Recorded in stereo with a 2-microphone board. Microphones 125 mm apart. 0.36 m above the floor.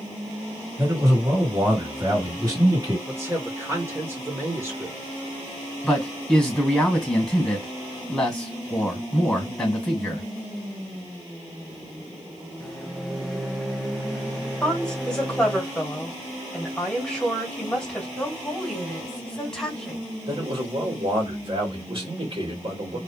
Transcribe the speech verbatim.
Now there was a well-watered valley which indicated. Let's have the contents of the manuscript. But is the reality intended less or more than the figure? Hans is a clever fellow, and I am sure he must have no holiness so touching. Then it was a well-watered valley was indicated by the look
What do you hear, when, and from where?
0.8 s a man speaking: 30° right (ahead or behind), 2.0 m
3.1 s a man speaking: 20° right (ahead or behind), 1.1 m
5.8 s a man speaking: 5° left (ahead or behind), 2 m
12.6 s a microwave: centre (ahead or behind), 1.0 m
14.6 s a woman speaking: 5° left (ahead or behind), 2 m
18.2 s a woman speaking: 5° left (ahead or behind), 2.5 m
20.3 s a man speaking: 45° right (ahead or behind), 1.9 m